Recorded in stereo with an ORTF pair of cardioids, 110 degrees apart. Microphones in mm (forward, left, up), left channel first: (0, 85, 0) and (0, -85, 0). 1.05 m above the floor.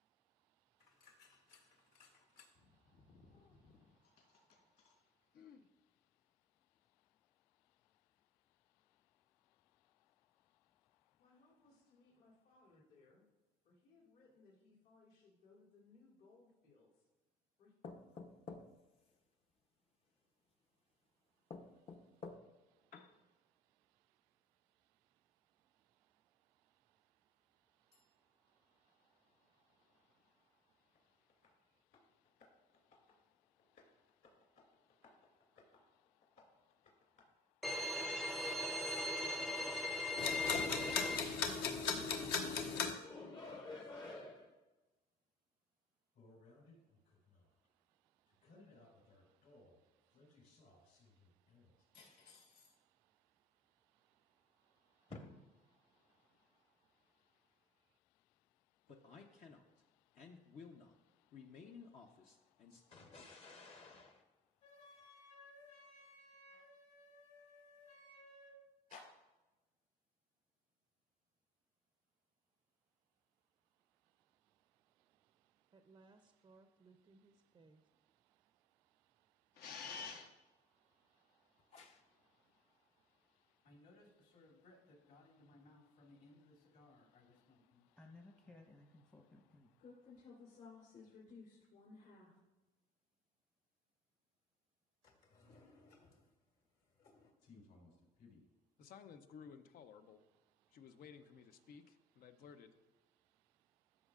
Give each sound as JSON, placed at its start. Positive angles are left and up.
{"t": 0.8, "sound": "a dropped coin", "azimuth_deg": 60, "distance_m": 1.8}
{"t": 2.5, "sound": "a bird", "azimuth_deg": 55, "distance_m": 1.2}
{"t": 4.0, "sound": "a dropped coin", "azimuth_deg": 55, "distance_m": 3.5}
{"t": 5.3, "sound": "throat clearing", "azimuth_deg": 65, "distance_m": 0.9}
{"t": 11.2, "sound": "a woman speaking", "azimuth_deg": 70, "distance_m": 3.0}
{"t": 17.8, "sound": "knocking", "azimuth_deg": 35, "distance_m": 0.8}
{"t": 22.9, "sound": "a piano", "azimuth_deg": 50, "distance_m": 0.9}
{"t": 27.9, "sound": "a bell", "azimuth_deg": 55, "distance_m": 2.5}
{"t": 30.9, "sound": "tapping", "azimuth_deg": 50, "distance_m": 2.5}
{"t": 37.6, "sound": "a violin", "azimuth_deg": 5, "distance_m": 0.6}
{"t": 40.2, "sound": "ticking", "azimuth_deg": 65, "distance_m": 1.3}
{"t": 43.0, "sound": "a shout", "azimuth_deg": 25, "distance_m": 0.8}
{"t": 46.1, "sound": "a man speaking", "azimuth_deg": 65, "distance_m": 4.0}
{"t": 51.9, "sound": "cutlery clinking", "azimuth_deg": 70, "distance_m": 4.0}
{"t": 55.1, "sound": "a thud", "azimuth_deg": 35, "distance_m": 1.2}
{"t": 58.9, "sound": "a man speaking", "azimuth_deg": 45, "distance_m": 0.8}
{"t": 62.9, "sound": "an explosion", "azimuth_deg": 35, "distance_m": 1.0}
{"t": 64.6, "sound": "a flute", "azimuth_deg": 45, "distance_m": 1.9}
{"t": 68.9, "sound": "a clap", "azimuth_deg": 55, "distance_m": 3.5}
{"t": 75.7, "sound": "a woman speaking", "azimuth_deg": -25, "distance_m": 0.6}
{"t": 79.6, "sound": "a camera shutter", "azimuth_deg": 65, "distance_m": 1.0}
{"t": 81.6, "sound": "a crack", "azimuth_deg": 40, "distance_m": 0.7}
{"t": 83.7, "sound": "a man speaking", "azimuth_deg": 60, "distance_m": 3.0}
{"t": 88.0, "sound": "a man speaking", "azimuth_deg": 20, "distance_m": 1.0}
{"t": 89.8, "sound": "a woman speaking", "azimuth_deg": 50, "distance_m": 3.5}
{"t": 95.0, "sound": "a drawer", "azimuth_deg": 55, "distance_m": 1.7}
{"t": 97.4, "sound": "a man speaking", "azimuth_deg": 60, "distance_m": 4.0}
{"t": 98.8, "sound": "a man speaking", "azimuth_deg": 60, "distance_m": 0.7}